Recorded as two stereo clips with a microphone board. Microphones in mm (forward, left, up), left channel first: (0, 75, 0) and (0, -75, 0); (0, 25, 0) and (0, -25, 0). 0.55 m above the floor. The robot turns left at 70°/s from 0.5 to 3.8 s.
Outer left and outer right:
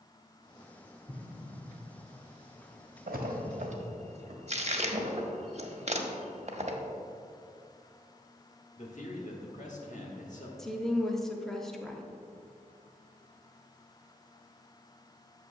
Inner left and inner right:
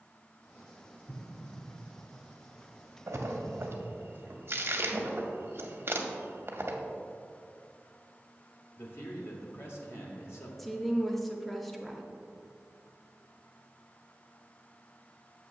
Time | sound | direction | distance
1.1 | an explosion | 25° right (ahead or behind) | 0.6 m
3.1 | a splash | 70° right (ahead or behind) | 0.7 m
8.8 | a man speaking | 55° left (ahead or behind) | 1.2 m
10.6 | a woman speaking | 5° left (ahead or behind) | 0.6 m